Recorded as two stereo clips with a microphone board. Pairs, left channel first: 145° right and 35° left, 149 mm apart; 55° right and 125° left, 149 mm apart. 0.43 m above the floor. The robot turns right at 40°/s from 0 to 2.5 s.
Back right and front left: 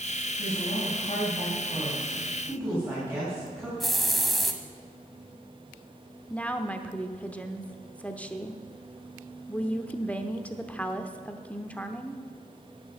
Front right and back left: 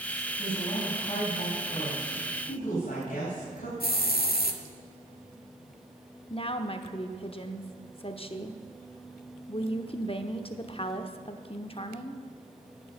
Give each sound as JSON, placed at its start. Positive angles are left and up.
{"t": 0.4, "sound": "a woman speaking", "azimuth_deg": -120, "distance_m": 4.0}
{"t": 3.8, "sound": "a hiss", "azimuth_deg": -55, "distance_m": 1.0}
{"t": 6.3, "sound": "a woman speaking", "azimuth_deg": -70, "distance_m": 0.9}